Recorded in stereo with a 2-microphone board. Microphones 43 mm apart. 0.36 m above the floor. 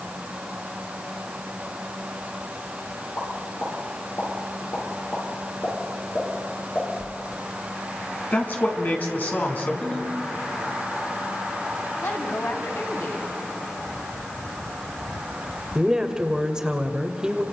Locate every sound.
3.2 s a pop: 50° left (ahead or behind), 10 m
7.0 s a whoosh: 5° right (ahead or behind), 2.5 m
8.3 s a man speaking: 35° left (ahead or behind), 4 m
9.8 s a ringtone: 20° left (ahead or behind), 6 m
12.0 s a woman speaking: 65° left (ahead or behind), 3.5 m
15.8 s a woman speaking: 20° right (ahead or behind), 1.5 m